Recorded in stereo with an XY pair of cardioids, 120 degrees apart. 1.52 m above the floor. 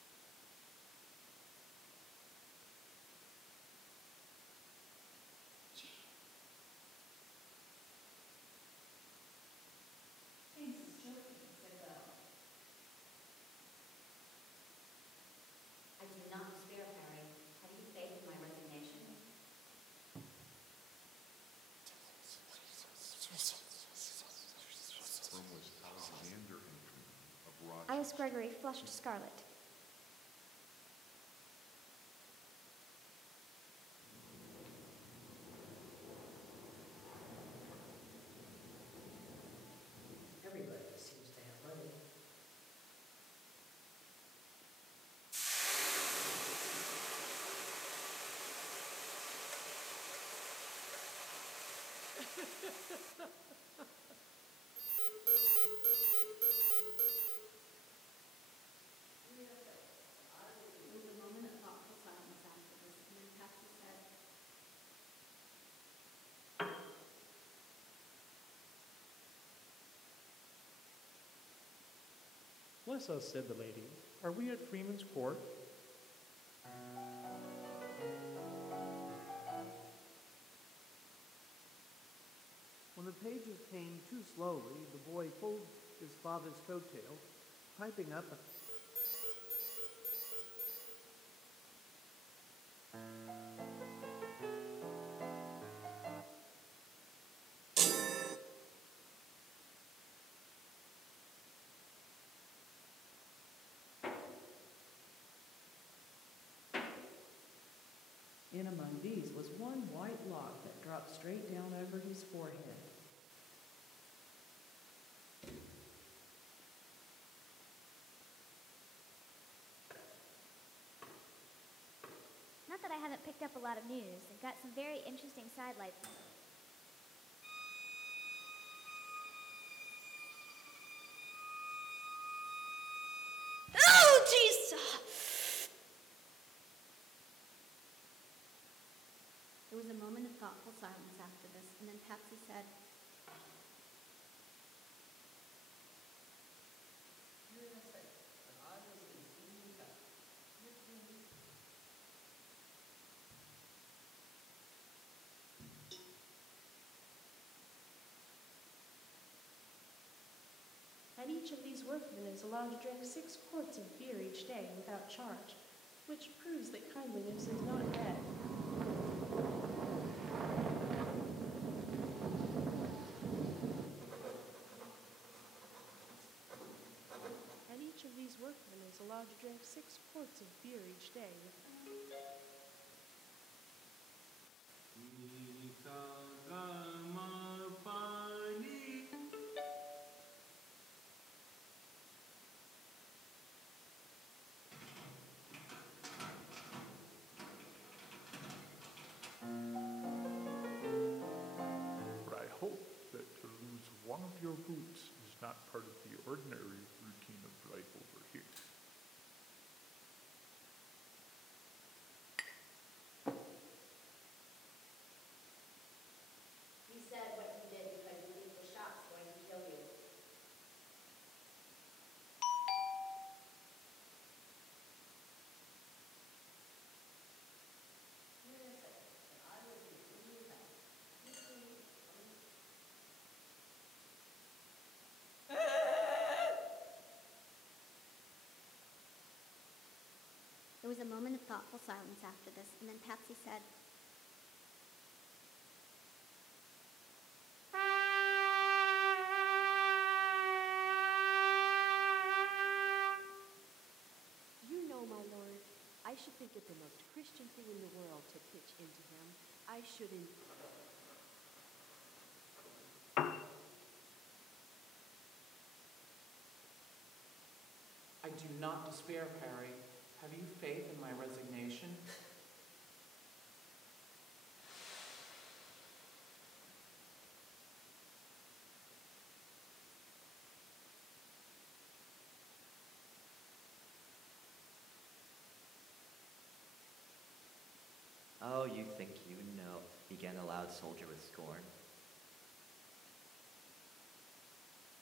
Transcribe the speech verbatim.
Alice Gregory flushed scarlet. Everybody seems to have money. Bless us, said the lady. Are we at Freeman's Court? When the pages came too slowly, the boy pulled his father's coattail, piping up a In among these was one white lock that dropped straight down over his forehead. Not that I haven't picked up a lot of news. I've got some very interesting sidelights. Oh, Jesus! There was a moment of thoughtful silence after this, and then Patsy said, At each of these workmen is allowed to drink six quarts of beer each day without charge, which proves that kindliness is not dead. Each of these workmen is allowed to drink six quarts of beer each day. But I hope that to lose one of your boots is not part of the ordinary routine of life over here. You said what you did because you believed the shop's going to kill you. There was a moment of thoughtful silence after this, and then Patsy said, You know, my lord, I should think it the most Christian thing in the world to pitch into him. I shouldn't... I do not despair, Perry. Have you faith in my resignation? Oh, you think you know, began the loud soldier with scorn.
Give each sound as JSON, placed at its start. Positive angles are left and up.
{"t": 5.7, "sound": "whispering", "azimuth_deg": -25, "distance_m": 2.5}
{"t": 10.5, "sound": "a woman speaking", "azimuth_deg": 30, "distance_m": 4.5}
{"t": 16.0, "sound": "a woman speaking", "azimuth_deg": 45, "distance_m": 5.0}
{"t": 20.1, "sound": "a cupboard door", "azimuth_deg": -30, "distance_m": 0.6}
{"t": 21.9, "sound": "whispering", "azimuth_deg": -65, "distance_m": 0.6}
{"t": 25.3, "sound": "a man speaking", "azimuth_deg": 55, "distance_m": 1.2}
{"t": 27.9, "sound": "a woman speaking", "azimuth_deg": -45, "distance_m": 0.7}
{"t": 34.0, "sound": "snoring", "azimuth_deg": 60, "distance_m": 2.5}
{"t": 40.4, "sound": "a man speaking", "azimuth_deg": 45, "distance_m": 4.0}
{"t": 45.3, "sound": "frying", "azimuth_deg": -5, "distance_m": 1.1}
{"t": 52.1, "sound": "a giggle", "azimuth_deg": -10, "distance_m": 0.6}
{"t": 54.8, "sound": "an alarm", "azimuth_deg": -45, "distance_m": 1.2}
{"t": 59.2, "sound": "a man speaking", "azimuth_deg": 45, "distance_m": 5.0}
{"t": 60.9, "sound": "a woman speaking", "azimuth_deg": 55, "distance_m": 4.0}
{"t": 66.6, "sound": "a piano", "azimuth_deg": 15, "distance_m": 1.2}
{"t": 72.9, "sound": "a man speaking", "azimuth_deg": 25, "distance_m": 0.9}
{"t": 76.6, "sound": "a piano", "azimuth_deg": 10, "distance_m": 3.5}
{"t": 83.0, "sound": "a man speaking", "azimuth_deg": 20, "distance_m": 0.5}
{"t": 88.5, "sound": "an alarm", "azimuth_deg": 25, "distance_m": 4.0}
{"t": 92.9, "sound": "a piano", "azimuth_deg": -25, "distance_m": 0.5}
{"t": 97.8, "sound": "a chime", "azimuth_deg": -50, "distance_m": 0.5}
{"t": 104.0, "sound": "hammering", "azimuth_deg": 35, "distance_m": 1.6}
{"t": 108.5, "sound": "a woman speaking", "azimuth_deg": 70, "distance_m": 1.2}
{"t": 115.4, "sound": "a thud", "azimuth_deg": -5, "distance_m": 3.0}
{"t": 119.9, "sound": "chopping", "azimuth_deg": 25, "distance_m": 4.0}
{"t": 122.7, "sound": "a woman speaking", "azimuth_deg": -5, "distance_m": 0.5}
{"t": 126.0, "sound": "a microwave", "azimuth_deg": -5, "distance_m": 2.5}
{"t": 127.4, "sound": "a violin", "azimuth_deg": 10, "distance_m": 2.5}
{"t": 133.7, "sound": "a shout", "azimuth_deg": -50, "distance_m": 0.7}
{"t": 139.7, "sound": "a woman speaking", "azimuth_deg": -45, "distance_m": 1.0}
{"t": 143.3, "sound": "a dropped coin", "azimuth_deg": 0, "distance_m": 3.0}
{"t": 147.5, "sound": "a man speaking", "azimuth_deg": 0, "distance_m": 3.0}
{"t": 151.3, "sound": "a thud", "azimuth_deg": -30, "distance_m": 3.0}
{"t": 155.9, "sound": "a cowbell", "azimuth_deg": -10, "distance_m": 0.9}
{"t": 161.2, "sound": "a woman speaking", "azimuth_deg": 5, "distance_m": 1.7}
{"t": 167.3, "sound": "snoring", "azimuth_deg": -40, "distance_m": 1.4}
{"t": 174.0, "sound": "writing", "azimuth_deg": -35, "distance_m": 3.0}
{"t": 177.7, "sound": "a woman speaking", "azimuth_deg": -60, "distance_m": 0.5}
{"t": 181.6, "sound": "a ringtone", "azimuth_deg": 65, "distance_m": 3.5}
{"t": 184.9, "sound": "singing", "azimuth_deg": -25, "distance_m": 1.7}
{"t": 189.1, "sound": "a ringtone", "azimuth_deg": 25, "distance_m": 1.2}
{"t": 194.7, "sound": "a rattle", "azimuth_deg": -5, "distance_m": 2.5}
{"t": 199.4, "sound": "a piano", "azimuth_deg": -10, "distance_m": 2.5}
{"t": 202.2, "sound": "a man speaking", "azimuth_deg": -25, "distance_m": 0.8}
{"t": 208.5, "sound": "a camera shutter", "azimuth_deg": 25, "distance_m": 4.0}
{"t": 212.4, "sound": "tapping", "azimuth_deg": 5, "distance_m": 0.8}
{"t": 216.9, "sound": "a woman speaking", "azimuth_deg": 50, "distance_m": 6.0}
{"t": 222.4, "sound": "a doorbell", "azimuth_deg": 60, "distance_m": 0.8}
{"t": 228.4, "sound": "a man speaking", "azimuth_deg": 70, "distance_m": 6.5}
{"t": 231.3, "sound": "a clink", "azimuth_deg": 30, "distance_m": 5.0}
{"t": 235.5, "sound": "a scream", "azimuth_deg": 35, "distance_m": 1.8}
{"t": 240.8, "sound": "a woman speaking", "azimuth_deg": 45, "distance_m": 0.6}
{"t": 247.7, "sound": "a trumpet", "azimuth_deg": -60, "distance_m": 0.8}
{"t": 254.6, "sound": "a woman speaking", "azimuth_deg": -60, "distance_m": 0.6}
{"t": 260.4, "sound": "writing", "azimuth_deg": 25, "distance_m": 3.5}
{"t": 263.2, "sound": "a piano", "azimuth_deg": 70, "distance_m": 0.6}
{"t": 268.2, "sound": "a woman speaking", "azimuth_deg": -45, "distance_m": 2.0}
{"t": 272.1, "sound": "a gasp", "azimuth_deg": 25, "distance_m": 3.5}
{"t": 274.6, "sound": "breathing", "azimuth_deg": 45, "distance_m": 1.8}
{"t": 288.4, "sound": "a man speaking", "azimuth_deg": -45, "distance_m": 1.0}